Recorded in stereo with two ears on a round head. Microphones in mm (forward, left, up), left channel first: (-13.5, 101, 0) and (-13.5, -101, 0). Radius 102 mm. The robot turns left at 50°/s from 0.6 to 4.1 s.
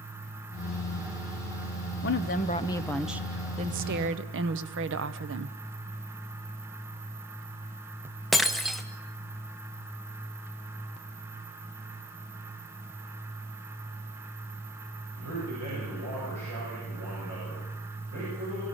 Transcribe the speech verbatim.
One of them brought me a bunch, then stared and was afraid to offer them.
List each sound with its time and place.
2.0 s a woman speaking: 50° left, 0.9 m; by 5.6 s 55° right, 0.9 m
8.3 s breaking glass: centre (ahead or behind), 1.1 m
15.1 s a man speaking: 75° right (ahead or behind), 9 m